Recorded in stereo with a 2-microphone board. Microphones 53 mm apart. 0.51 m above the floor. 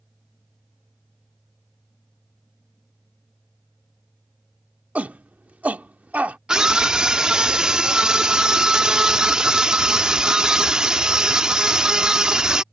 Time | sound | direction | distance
5.0 | a shout | 30° right (ahead or behind) | ?
6.5 | a scream | 15° right (ahead or behind) | ?